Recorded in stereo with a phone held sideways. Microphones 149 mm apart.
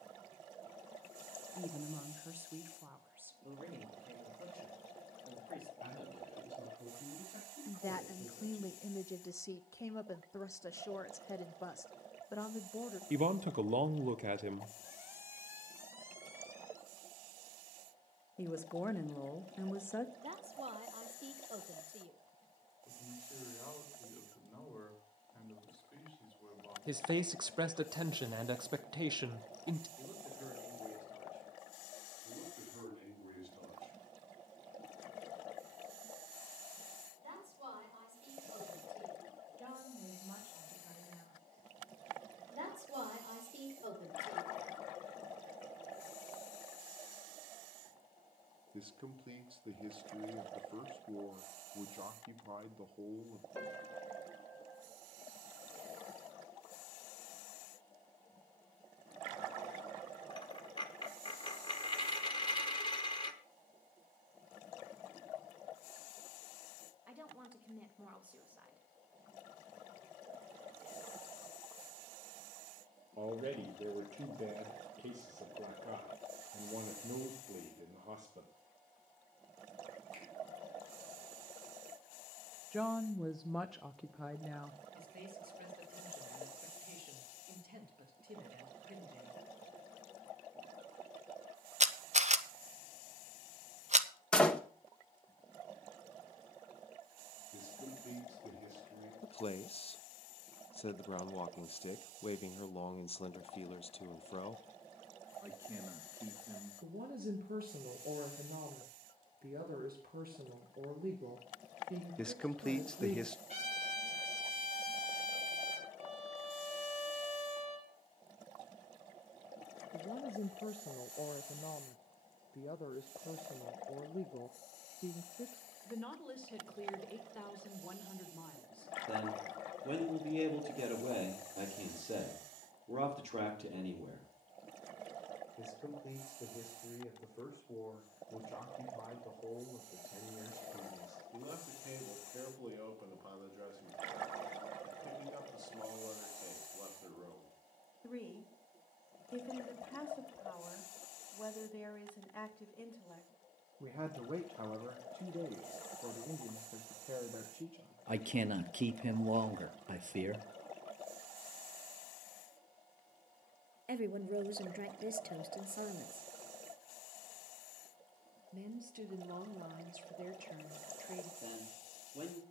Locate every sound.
1.6 s a woman speaking: 15° right (ahead or behind), 0.9 m
3.4 s a man speaking: 80° right, 3 m
5.8 s a man speaking: 50° right (ahead or behind), 7.5 m
7.7 s a woman speaking: 20° left (ahead or behind), 0.7 m
13.1 s a man speaking: 60° right (ahead or behind), 0.6 m
14.8 s a squeak: 15° right (ahead or behind), 1.4 m
18.4 s a woman speaking: 15° left (ahead or behind), 0.9 m
20.2 s a woman speaking: 40° right (ahead or behind), 1.0 m
22.9 s a man speaking: 10° left (ahead or behind), 4.5 m
26.9 s a man speaking: 30° right (ahead or behind), 0.6 m
30.0 s a man speaking: 10° right (ahead or behind), 3 m
32.2 s a man speaking: 45° right (ahead or behind), 9 m
37.2 s a woman speaking: 45° right (ahead or behind), 9.5 m
39.6 s a woman speaking: 15° right (ahead or behind), 6 m
42.5 s a woman speaking: 50° right (ahead or behind), 4.5 m
48.7 s a man speaking: 35° right (ahead or behind), 1.1 m
53.5 s a piano: 15° left (ahead or behind), 3 m
60.3 s a dropped coin: 30° left (ahead or behind), 1.5 m
67.1 s a woman speaking: 10° right (ahead or behind), 2.5 m
73.2 s a man speaking: 55° right (ahead or behind), 1.5 m
80.1 s a finger snap: 55° right (ahead or behind), 4 m
82.7 s a woman speaking: centre (ahead or behind), 0.6 m
84.9 s a man speaking: 80° right, 3 m
91.8 s a camera shutter: 50° right (ahead or behind), 0.7 m
94.3 s a door slam: 5° left (ahead or behind), 1.1 m
97.5 s a man speaking: 55° right (ahead or behind), 8.5 m
99.2 s a man speaking: 40° left (ahead or behind), 0.5 m
105.4 s a man speaking: 20° right (ahead or behind), 1.9 m
106.8 s a woman speaking: 80° right, 1.9 m
112.2 s a man speaking: 5° left (ahead or behind), 0.6 m
113.5 s a trumpet: 45° right (ahead or behind), 7 m
116.0 s a violin: 50° right (ahead or behind), 3.5 m
119.9 s a woman speaking: 45° left (ahead or behind), 0.5 m
125.8 s a woman speaking: 10° left (ahead or behind), 2 m
129.1 s a man speaking: 50° right (ahead or behind), 3.5 m
135.6 s a man speaking: 20° left (ahead or behind), 5 m
141.3 s a man speaking: 25° right (ahead or behind), 2.5 m
148.0 s a woman speaking: 10° left (ahead or behind), 2 m
153.8 s a man speaking: 40° right (ahead or behind), 1.2 m
158.1 s a man speaking: 60° right (ahead or behind), 0.6 m
163.9 s a woman speaking: 70° right (ahead or behind), 0.6 m
168.5 s a woman speaking: 65° right (ahead or behind), 1.4 m
171.4 s a man speaking: 45° right (ahead or behind), 3.5 m